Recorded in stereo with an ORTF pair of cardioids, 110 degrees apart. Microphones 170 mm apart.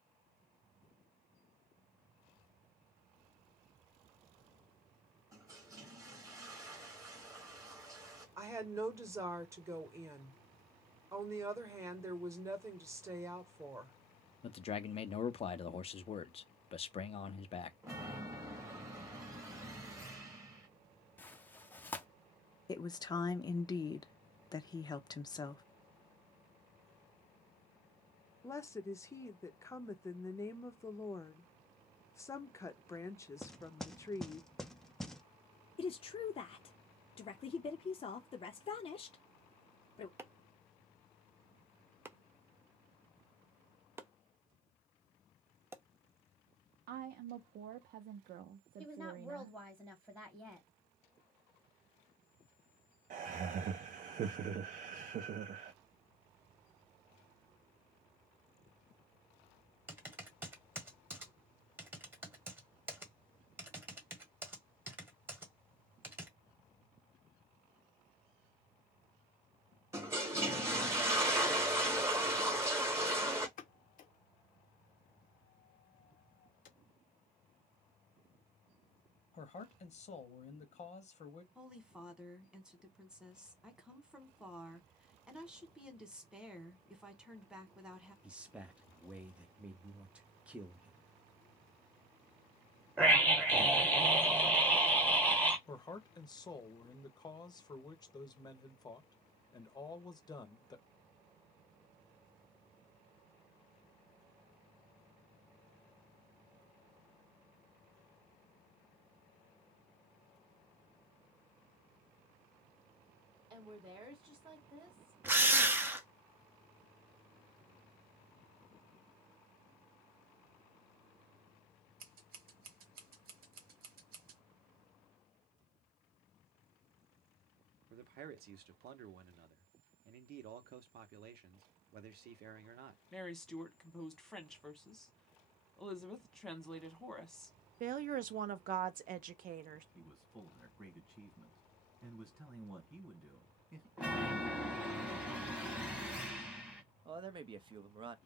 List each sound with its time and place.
5.3 s a toilet flushing: 20° right, 1.3 m
8.4 s a woman speaking: 15° right, 1.1 m
14.4 s a man speaking: 40° left, 0.6 m
17.8 s a chime: 20° right, 1.3 m
21.2 s tearing paper: 10° left, 0.6 m
22.7 s a woman speaking: 25° left, 0.6 m
28.4 s a woman speaking: 20° left, 0.7 m
33.4 s knocking: 5° left, 0.5 m
35.8 s a woman speaking: 35° left, 0.7 m
40.2 s chopping: 15° right, 0.5 m
46.9 s a woman speaking: 65° right, 0.7 m
48.8 s a woman speaking: 5° right, 1.2 m
53.1 s laughter: 50° right, 0.6 m
59.9 s typing on a keyboard: 10° right, 1.2 m
69.9 s a toilet flushing: 15° right, 1.2 m
73.6 s a pop: 55° left, 0.8 m
79.3 s a man speaking: 45° left, 0.9 m
81.5 s a woman speaking: 5° right, 1.2 m
88.2 s a man speaking: 5° right, 0.6 m
93.0 s a scream: 15° right, 1.1 m
95.7 s a man speaking: 25° left, 0.9 m
113.5 s a woman speaking: 25° right, 1.2 m
115.2 s a drill: 10° right, 0.7 m
122.0 s scissors: 65° right, 1.0 m
127.9 s a man speaking: 65° right, 0.8 m
133.1 s a woman speaking: 5° left, 1.1 m
137.8 s a woman speaking: 55° right, 0.6 m
139.9 s a man speaking: 10° right, 1.3 m
144.0 s a chime: 5° right, 1.2 m
147.1 s a man speaking: 30° right, 0.6 m